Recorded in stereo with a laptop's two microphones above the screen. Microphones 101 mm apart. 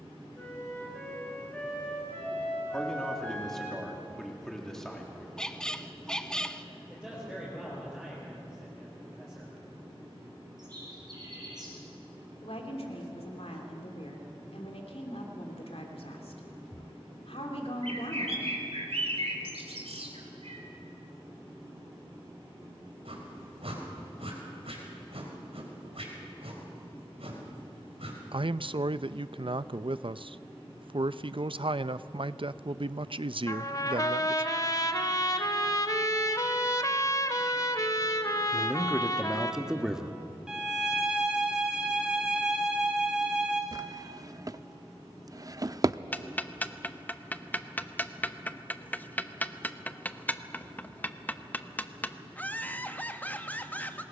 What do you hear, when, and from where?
0.3 s a flute: 15° left (ahead or behind), 4 m
2.7 s a man speaking: 5° left (ahead or behind), 2.5 m
5.4 s a squeak: 10° left (ahead or behind), 0.9 m
6.9 s a man speaking: 5° left (ahead or behind), 4 m
10.6 s a bird: 40° right (ahead or behind), 8 m
12.4 s a woman speaking: 75° left (ahead or behind), 3 m
17.8 s a bird: 85° right, 2.5 m
23.1 s a whoosh: 70° right (ahead or behind), 4 m
28.3 s a man speaking: 60° right (ahead or behind), 0.5 m
33.5 s a trumpet: 35° left (ahead or behind), 1.1 m
38.5 s a man speaking: 5° right (ahead or behind), 1.3 m
40.5 s a violin: 10° right (ahead or behind), 1.7 m
43.7 s a drawer: 35° right (ahead or behind), 0.5 m
46.1 s ticking: 15° left (ahead or behind), 0.9 m
52.4 s laughter: 15° left (ahead or behind), 1.5 m